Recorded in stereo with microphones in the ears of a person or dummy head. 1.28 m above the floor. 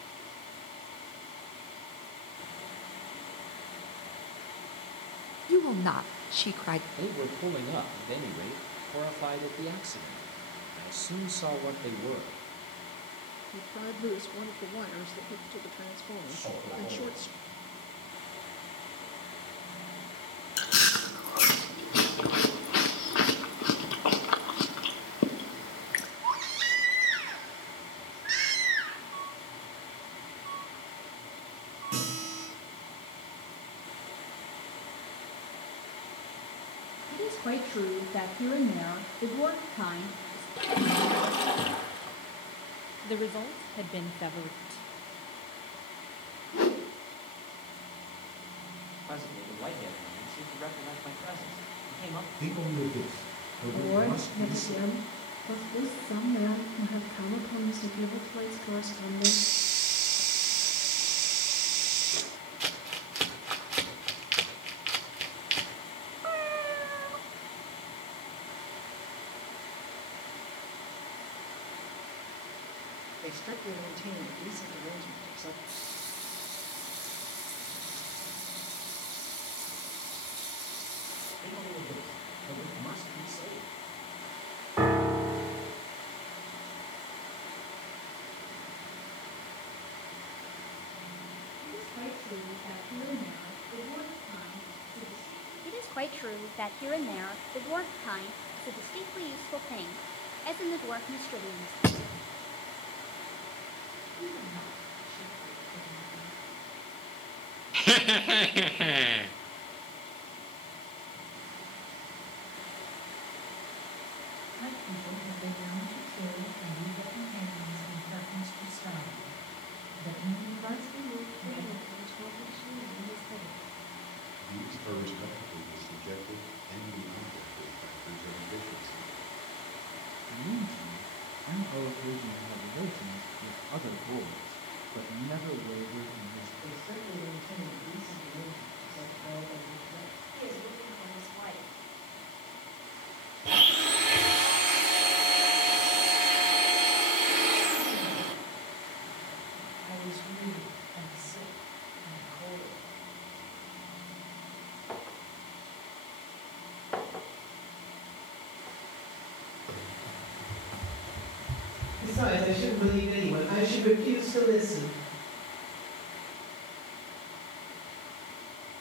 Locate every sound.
5.5 s a woman speaking: 75° left (ahead or behind), 0.6 m
7.0 s a man speaking: 55° right (ahead or behind), 1.3 m
13.5 s a woman speaking: 35° left (ahead or behind), 0.6 m
16.3 s a man speaking: 35° right (ahead or behind), 5.5 m
20.6 s chewing: 75° left (ahead or behind), 0.9 m
26.2 s a baby crying: 70° right (ahead or behind), 2 m
29.1 s a camera shutter: 35° right (ahead or behind), 8.5 m
31.9 s a guitar: 45° right (ahead or behind), 6.5 m
37.1 s a woman speaking: 35° left (ahead or behind), 1.2 m
40.6 s a splash: 30° left (ahead or behind), 1.8 m
43.0 s a woman speaking: 30° left (ahead or behind), 0.7 m
46.5 s a whoosh: 85° left, 1.2 m
49.1 s a man speaking: 5° right (ahead or behind), 2.5 m
52.4 s a man speaking: 60° right (ahead or behind), 5.5 m
53.7 s a woman speaking: 60° left (ahead or behind), 1.5 m
59.2 s a hiss: 45° right (ahead or behind), 0.6 m
62.6 s crumpling: 5° right (ahead or behind), 2 m
66.2 s a cat meowing: 20° right (ahead or behind), 0.5 m
73.2 s a man speaking: 25° right (ahead or behind), 2 m
75.7 s a running tap: 25° right (ahead or behind), 7 m
81.4 s a man speaking: 15° right (ahead or behind), 5.5 m
84.8 s a piano: 15° right (ahead or behind), 1.8 m
91.6 s a woman speaking: 25° right (ahead or behind), 9.5 m
95.7 s a woman speaking: 10° left (ahead or behind), 0.7 m
101.8 s a thud: 5° left (ahead or behind), 0.7 m
104.2 s a woman speaking: 10° right (ahead or behind), 4 m
107.7 s laughter: centre (ahead or behind), 0.7 m
114.6 s a woman speaking: 55° right (ahead or behind), 5.5 m
120.6 s a woman speaking: 25° right (ahead or behind), 2 m
124.4 s a man speaking: 65° right (ahead or behind), 4 m
130.3 s a man speaking: 80° right, 1.0 m
136.6 s a man speaking: 25° right (ahead or behind), 5 m
140.3 s a woman speaking: 70° right (ahead or behind), 6.5 m
143.4 s a blender: 50° right (ahead or behind), 3 m
149.8 s a woman speaking: 40° right (ahead or behind), 6.5 m
154.9 s a clink: 5° left (ahead or behind), 0.7 m
159.7 s running footsteps: 65° right (ahead or behind), 6 m; by 163.0 s 30° right (ahead or behind), 1.5 m
162.0 s a man speaking: 45° right (ahead or behind), 7.5 m